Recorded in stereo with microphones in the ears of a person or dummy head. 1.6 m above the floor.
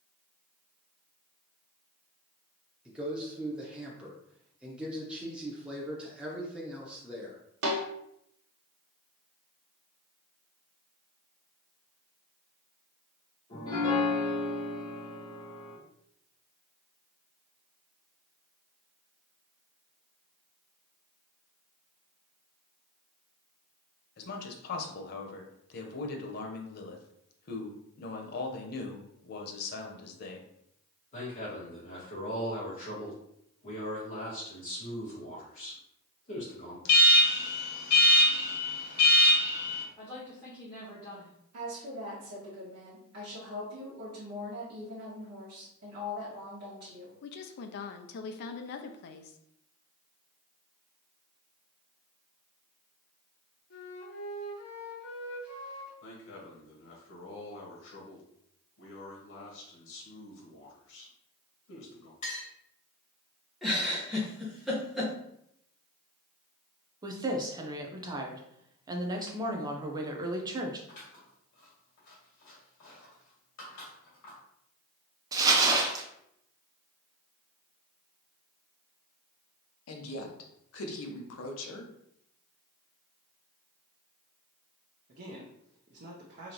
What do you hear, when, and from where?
2.9 s a man speaking: 5° right (ahead or behind), 0.8 m
7.6 s a snare drum: 80° right, 1.3 m
13.5 s a piano: 30° left (ahead or behind), 1.7 m
24.2 s a man speaking: 55° left (ahead or behind), 0.9 m
31.1 s a man speaking: 40° left (ahead or behind), 1.9 m
36.9 s an alarm: 55° left (ahead or behind), 0.9 m
40.0 s a woman speaking: 10° left (ahead or behind), 1.8 m
41.5 s a woman speaking: 50° right (ahead or behind), 1.5 m
47.2 s a woman speaking: 60° left (ahead or behind), 0.6 m
53.7 s a flute: 65° left (ahead or behind), 1.4 m
56.0 s a man speaking: 75° left (ahead or behind), 1.6 m
62.2 s a clink: 40° left (ahead or behind), 2.5 m
63.6 s a giggle: centre (ahead or behind), 1.3 m
67.0 s a woman speaking: 20° right (ahead or behind), 0.7 m
70.9 s scissors: 70° left (ahead or behind), 2 m
75.3 s crumpling: 20° right (ahead or behind), 0.6 m
79.9 s a woman speaking: 85° left, 0.8 m
85.1 s a man speaking: 50° right (ahead or behind), 0.8 m